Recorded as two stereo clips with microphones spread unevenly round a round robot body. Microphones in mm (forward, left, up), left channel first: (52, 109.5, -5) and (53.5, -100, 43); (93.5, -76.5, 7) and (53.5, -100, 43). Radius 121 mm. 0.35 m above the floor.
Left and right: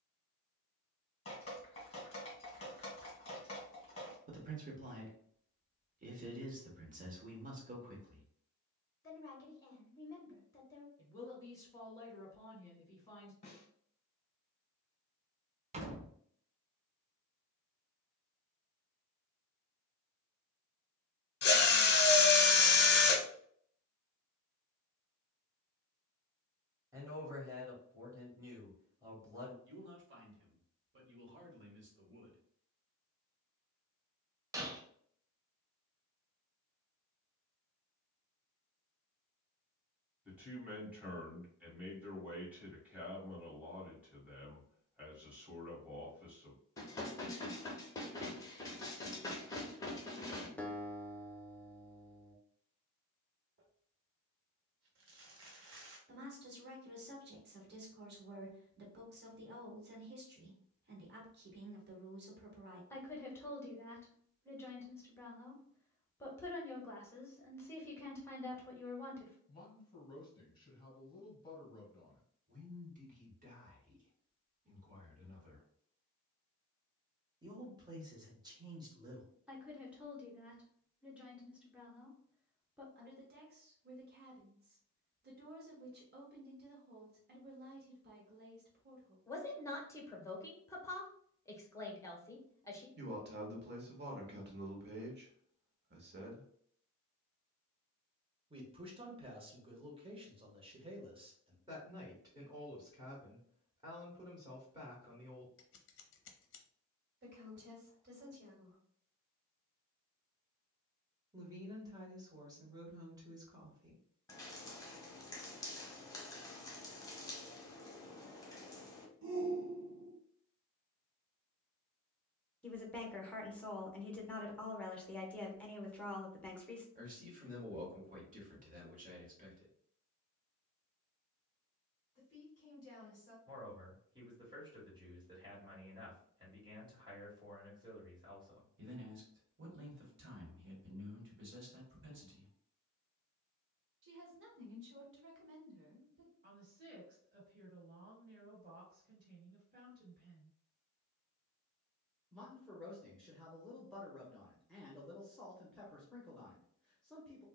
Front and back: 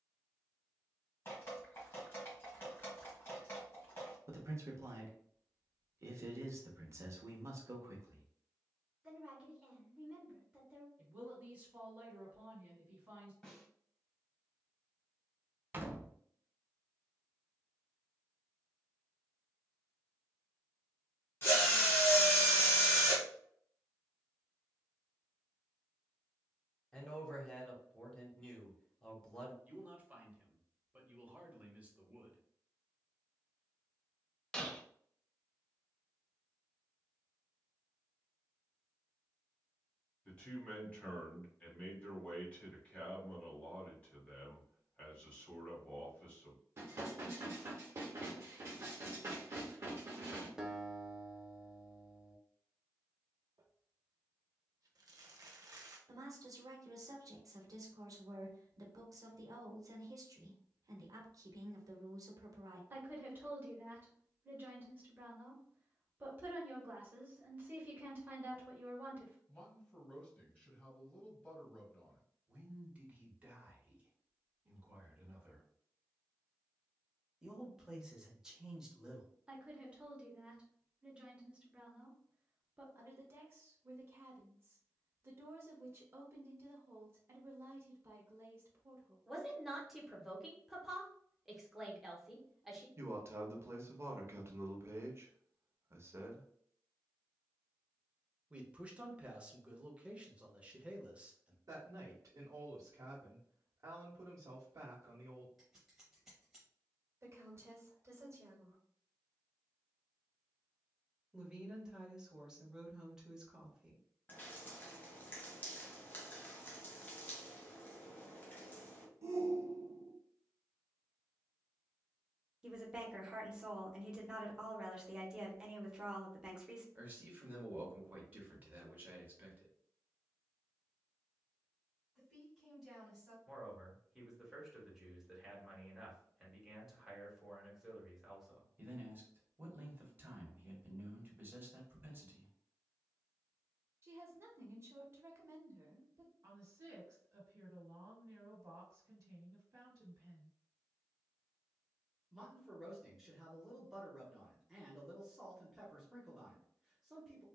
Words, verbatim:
But the prince replied, "If it is the princess, we must go quickly." Then Raggedy Ann remembered that there It will at least fall lighter upon him if he finds And overhead a portent new, a blood You will not find him, but you will hardly miss the wood. The two men turned and made their way to the cabin allotted to them as a sort of office of The master's regular subjects of discourse were the books of the odes and history, and the upkeeping of the rules of propriety. "I could have told you that," rejoined Mister Brownlow, "but put on your glasses, and see if you can't find out what you are wanted for." Mutton for roasting should have a little butter rubbed on it. "When did he die?" inquired another. The old places had changed little. "I could have told you that," rejoined Mister Brownlow, "but under the decks were the cabins, the doors of which opened into the holds and were lighted by glazed portholes." "Was it not too provoking, Papa?" exclaimed Elsie, as she "You ought to have the place of honor, Captain Littlepage," I said. We had pushed on past some good locations on the Chehalis, and that night, in Olaf's cabin, Alan put himself back on the old The Countess de Santiago. Levine untied his horse and rode home to his coffee. He was a banker, heart and soul, and he did not at all relish the idea of any withdrawal of the bank's resources. I received from them a welcome quite different to that which I had expected. The thief came down as suddenly. Moreover, he was the first of the Jews that had money enough, and began to hire foreign auxiliaries also. He then asked what length of time he had been known to possess that propensity. "She has nothing, in short, to recommend her, but—" On the sixth appeared a long, narrow box containing a fountain pen. "Mutton for roasting should have a little butter rubbed on it, and a little salt and pepper sprinkled on it. Some people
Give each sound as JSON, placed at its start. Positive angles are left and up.
{"t": 1.2, "sound": "dripping", "azimuth_deg": 35, "distance_m": 2.0}
{"t": 4.3, "sound": "a man speaking", "azimuth_deg": -95, "distance_m": 0.8}
{"t": 9.0, "sound": "a woman speaking", "azimuth_deg": 85, "distance_m": 0.9}
{"t": 11.0, "sound": "a woman speaking", "azimuth_deg": 105, "distance_m": 1.2}
{"t": 13.4, "sound": "a snare drum", "azimuth_deg": 55, "distance_m": 1.2}
{"t": 15.7, "sound": "a door slam", "azimuth_deg": -45, "distance_m": 0.7}
{"t": 21.4, "sound": "a drill", "azimuth_deg": 55, "distance_m": 0.8}
{"t": 26.9, "sound": "a man speaking", "azimuth_deg": -5, "distance_m": 1.7}
{"t": 29.6, "sound": "a man speaking", "azimuth_deg": -60, "distance_m": 1.2}
{"t": 34.5, "sound": "breaking glass", "azimuth_deg": -10, "distance_m": 1.1}
{"t": 40.2, "sound": "a man speaking", "azimuth_deg": 0, "distance_m": 1.9}
{"t": 46.8, "sound": "dishes clattering", "azimuth_deg": 135, "distance_m": 0.6}
{"t": 50.6, "sound": "a guitar", "azimuth_deg": 40, "distance_m": 0.6}
{"t": 53.6, "sound": "crumpling", "azimuth_deg": -125, "distance_m": 0.8}
{"t": 56.1, "sound": "a woman speaking", "azimuth_deg": -120, "distance_m": 1.0}
{"t": 62.9, "sound": "a woman speaking", "azimuth_deg": 110, "distance_m": 0.9}
{"t": 69.5, "sound": "a man speaking", "azimuth_deg": 35, "distance_m": 2.0}
{"t": 72.5, "sound": "a man speaking", "azimuth_deg": -45, "distance_m": 1.5}
{"t": 77.4, "sound": "a man speaking", "azimuth_deg": -10, "distance_m": 1.3}
{"t": 79.5, "sound": "a woman speaking", "azimuth_deg": 20, "distance_m": 0.9}
{"t": 83.0, "sound": "a woman speaking", "azimuth_deg": -75, "distance_m": 0.9}
{"t": 89.3, "sound": "a woman speaking", "azimuth_deg": 45, "distance_m": 0.9}
{"t": 93.0, "sound": "a man speaking", "azimuth_deg": -80, "distance_m": 0.9}
{"t": 98.5, "sound": "a man speaking", "azimuth_deg": -25, "distance_m": 0.9}
{"t": 101.7, "sound": "a woman speaking", "azimuth_deg": -170, "distance_m": 1.0}
{"t": 105.6, "sound": "scissors", "azimuth_deg": 110, "distance_m": 0.6}
{"t": 107.2, "sound": "a woman speaking", "azimuth_deg": -90, "distance_m": 1.7}
{"t": 111.3, "sound": "a woman speaking", "azimuth_deg": -10, "distance_m": 1.4}
{"t": 114.3, "sound": "dripping", "azimuth_deg": 25, "distance_m": 1.0}
{"t": 119.2, "sound": "a shout", "azimuth_deg": -95, "distance_m": 1.9}
{"t": 122.6, "sound": "a woman speaking", "azimuth_deg": 45, "distance_m": 0.9}
{"t": 127.0, "sound": "a man speaking", "azimuth_deg": -50, "distance_m": 1.4}
{"t": 132.2, "sound": "a woman speaking", "azimuth_deg": 50, "distance_m": 1.7}
{"t": 133.5, "sound": "a man speaking", "azimuth_deg": -15, "distance_m": 1.8}
{"t": 138.8, "sound": "a man speaking", "azimuth_deg": -70, "distance_m": 1.6}
{"t": 144.0, "sound": "a woman speaking", "azimuth_deg": -85, "distance_m": 1.2}
{"t": 146.4, "sound": "a woman speaking", "azimuth_deg": -135, "distance_m": 1.6}
{"t": 152.3, "sound": "a man speaking", "azimuth_deg": 30, "distance_m": 1.0}